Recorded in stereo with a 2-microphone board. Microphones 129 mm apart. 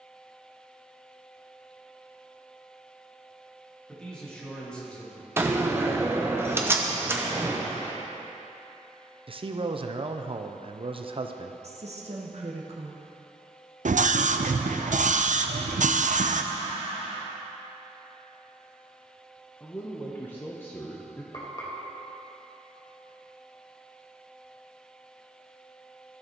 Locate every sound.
3.9 s a man speaking: 10° left (ahead or behind), 1.8 m
5.4 s a door slam: 20° right (ahead or behind), 0.8 m
9.3 s a man speaking: 45° right (ahead or behind), 0.6 m
11.6 s a woman speaking: 60° right (ahead or behind), 1.2 m
13.8 s a scream: 75° right (ahead or behind), 0.5 m
19.6 s a man speaking: 15° left (ahead or behind), 0.8 m
21.3 s frying: 30° left (ahead or behind), 2 m